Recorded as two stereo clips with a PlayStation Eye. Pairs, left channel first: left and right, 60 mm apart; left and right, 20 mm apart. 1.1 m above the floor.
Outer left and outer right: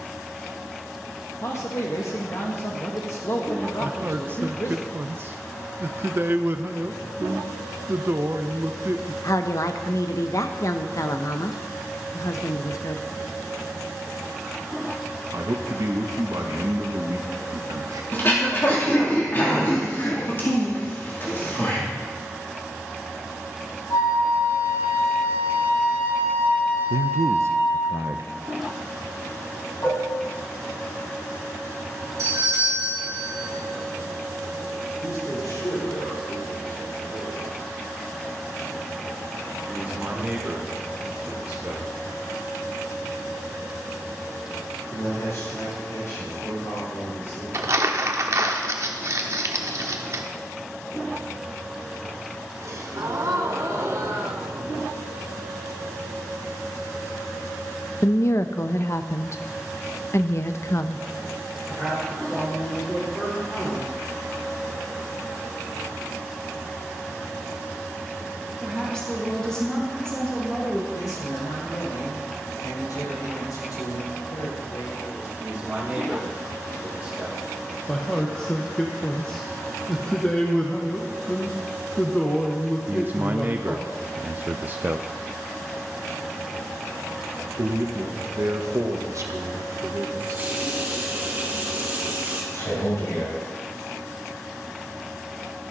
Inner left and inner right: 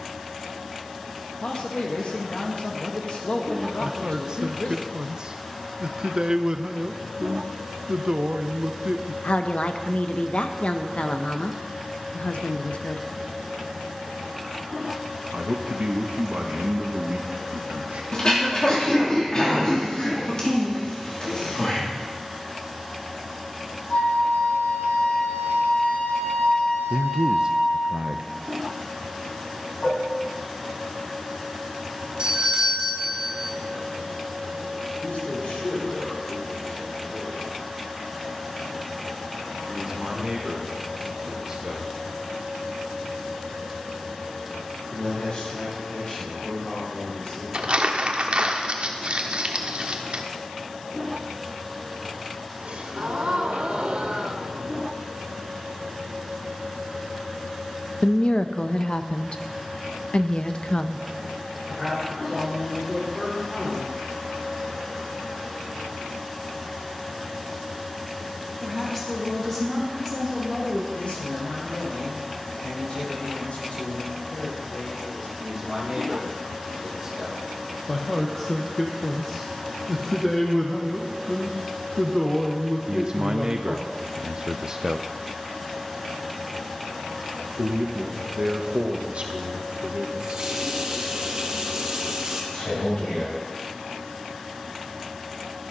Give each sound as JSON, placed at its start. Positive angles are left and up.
{"t": 1.4, "sound": "a man speaking", "side_deg": 55, "distance_m": 1.4}
{"t": 3.8, "sound": "a man speaking", "side_deg": -35, "distance_m": 0.7}
{"t": 9.2, "sound": "a woman speaking", "side_deg": 60, "distance_m": 0.9}
{"t": 15.3, "sound": "a man speaking", "side_deg": -75, "distance_m": 1.2}
{"t": 18.1, "sound": "throat clearing", "side_deg": 35, "distance_m": 3.0}
{"t": 23.9, "sound": "a flute", "side_deg": 80, "distance_m": 3.5}
{"t": 26.9, "sound": "a man speaking", "side_deg": -45, "distance_m": 0.6}
{"t": 29.8, "sound": "dishes clattering", "side_deg": 60, "distance_m": 6.5}
{"t": 32.2, "sound": "a doorbell", "side_deg": -50, "distance_m": 2.5}
{"t": 35.0, "sound": "a man speaking", "side_deg": 80, "distance_m": 6.0}
{"t": 39.7, "sound": "a man speaking", "side_deg": -25, "distance_m": 2.5}
{"t": 44.9, "sound": "a man speaking", "side_deg": 55, "distance_m": 4.0}
{"t": 47.5, "sound": "crumpling", "side_deg": -55, "distance_m": 1.1}
{"t": 52.6, "sound": "a gasp", "side_deg": -60, "distance_m": 1.5}
{"t": 58.0, "sound": "a woman speaking", "side_deg": 50, "distance_m": 0.7}
{"t": 61.7, "sound": "a man speaking", "side_deg": 35, "distance_m": 4.5}
{"t": 68.6, "sound": "a woman speaking", "side_deg": 10, "distance_m": 4.5}
{"t": 70.9, "sound": "a man speaking", "side_deg": 75, "distance_m": 4.0}
{"t": 75.4, "sound": "a man speaking", "side_deg": -15, "distance_m": 4.5}
{"t": 77.9, "sound": "a man speaking", "side_deg": 20, "distance_m": 1.0}
{"t": 82.9, "sound": "a man speaking", "side_deg": -30, "distance_m": 0.5}
{"t": 87.6, "sound": "a man speaking", "side_deg": -55, "distance_m": 1.3}
{"t": 90.2, "sound": "a running tap", "side_deg": -35, "distance_m": 4.5}
{"t": 92.5, "sound": "a man speaking", "side_deg": 60, "distance_m": 6.5}